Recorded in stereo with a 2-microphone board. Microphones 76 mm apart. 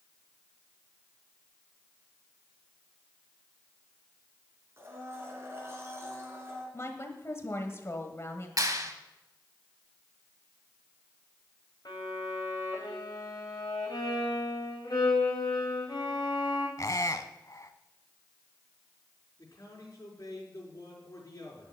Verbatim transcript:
Mike went for his morning stroll around the The counties obeyed the one or the other.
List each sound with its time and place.
4.8 s a blender: 30° right (ahead or behind), 3.5 m
6.7 s a woman speaking: 35° left (ahead or behind), 1.4 m
8.6 s a clap: 50° right (ahead or behind), 1.3 m
11.8 s a violin: 55° left (ahead or behind), 4.5 m
16.8 s a squeak: 50° left (ahead or behind), 0.8 m
19.4 s a man speaking: 45° left (ahead or behind), 4.5 m